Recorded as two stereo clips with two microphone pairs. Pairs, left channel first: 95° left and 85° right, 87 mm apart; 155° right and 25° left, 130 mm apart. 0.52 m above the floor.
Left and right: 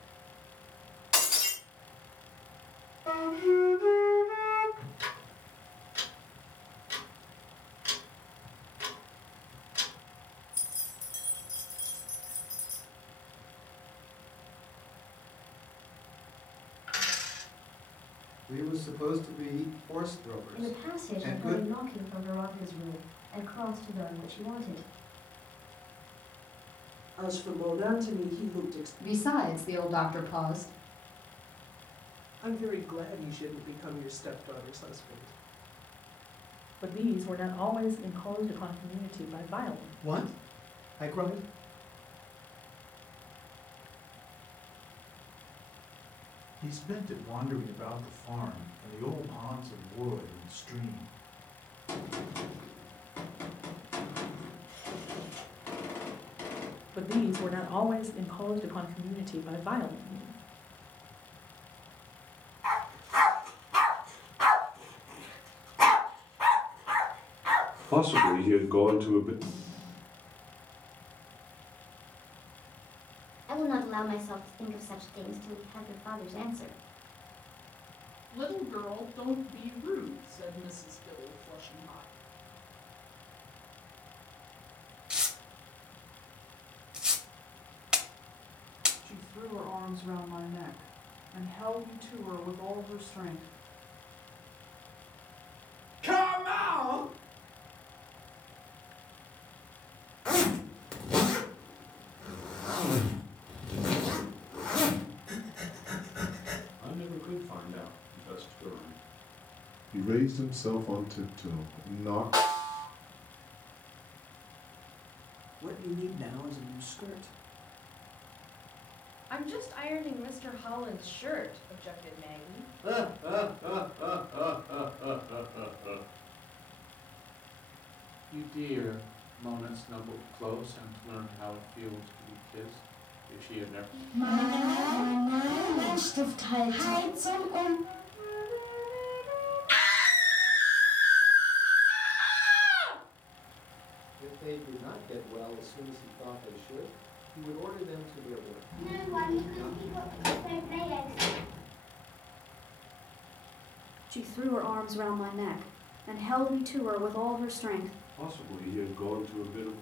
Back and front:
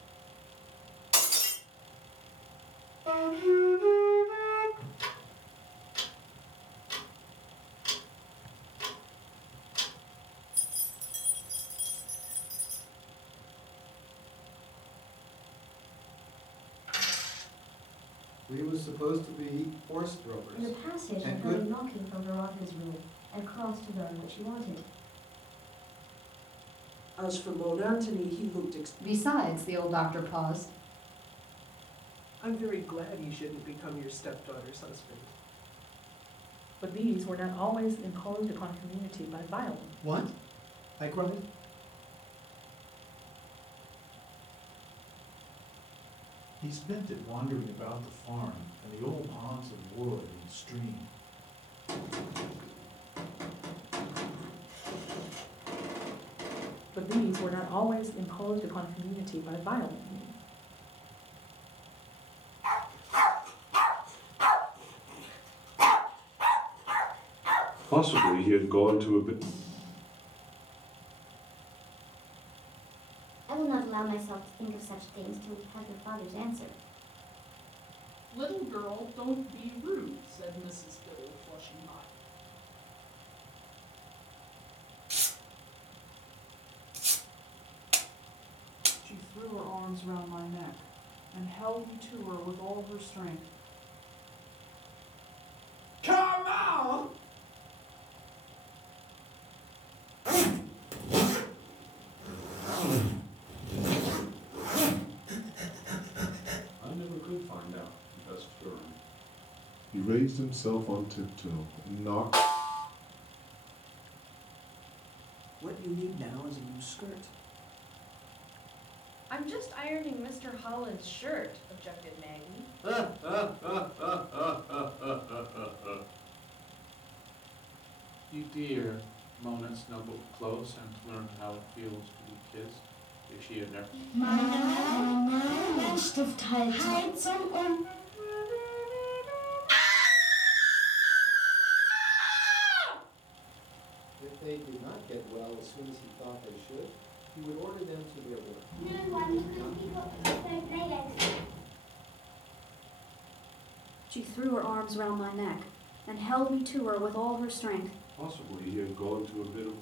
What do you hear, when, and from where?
1.1 s breaking glass: 5° right, 2.5 m
3.1 s a flute: 50° left, 0.9 m
4.8 s ticking: 130° right, 1.6 m
10.5 s keys jangling: 35° left, 1.4 m
16.9 s a dropped coin: 15° left, 2.5 m
18.5 s a man speaking: 5° left, 2.0 m
20.6 s a woman speaking: 25° right, 1.8 m
27.2 s a woman speaking: 65° right, 1.3 m
29.0 s a woman speaking: 80° left, 0.8 m
32.4 s a woman speaking: 85° right, 1.3 m
36.8 s a woman speaking: 140° left, 0.7 m
40.0 s a man speaking: 25° left, 2 m
46.6 s a man speaking: 30° left, 2 m
51.9 s a gunshot: 65° left, 1.2 m
57.0 s a woman speaking: straight behind, 0.7 m
62.6 s a dog barking: 5° left, 2 m
67.9 s a man speaking: 85° right, 0.9 m
69.4 s a snare drum: 10° left, 2 m
73.5 s a woman speaking: 15° left, 1.9 m
78.3 s a woman speaking: 45° left, 1.6 m
85.1 s tearing paper: 5° right, 0.6 m
89.0 s a woman speaking: 25° left, 3 m
96.0 s a shout: 5° right, 2.5 m
100.2 s a zipper: 15° left, 1.3 m
105.3 s breathing: 10° left, 1.4 m
106.8 s a man speaking: 10° right, 2 m
109.9 s a man speaking: 40° left, 2 m
112.3 s a snare drum: 105° right, 1.8 m
115.6 s a man speaking: 35° right, 0.9 m
119.3 s a woman speaking: 140° left, 0.8 m
122.8 s laughter: 65° right, 1.1 m
128.3 s a man speaking: 95° right, 0.9 m
133.9 s a cupboard door: 125° right, 1.1 m
137.8 s a flute: 75° right, 1.2 m
139.7 s a scream: 60° left, 0.9 m
144.2 s a man speaking: 20° left, 2 m
148.7 s a child speaking: straight ahead, 2.5 m
154.1 s a woman speaking: 120° right, 0.9 m
158.2 s a man speaking: 50° left, 1.2 m